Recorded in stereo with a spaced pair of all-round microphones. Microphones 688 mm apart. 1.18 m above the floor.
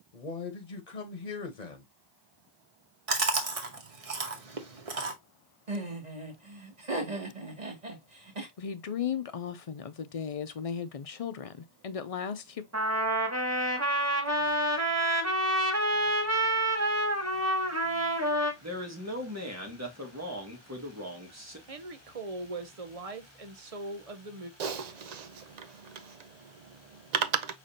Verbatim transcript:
Why did you come here then? He dreamed often of the days when they had been children, and at last he... There is no man doth a wrong for the wrong's sake. Henry Cole was the life and soul of the movie.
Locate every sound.
0.1 s a man speaking: 80° left, 1.0 m
3.1 s chewing: 60° right (ahead or behind), 1.0 m
5.7 s laughter: 80° right, 2 m
8.6 s a woman speaking: 60° left (ahead or behind), 0.7 m
12.7 s a trumpet: 25° right (ahead or behind), 1.1 m
18.6 s a man speaking: 25° right (ahead or behind), 1.7 m
21.7 s a woman speaking: 60° right (ahead or behind), 0.8 m
24.6 s typing on a keyboard: 80° right, 0.6 m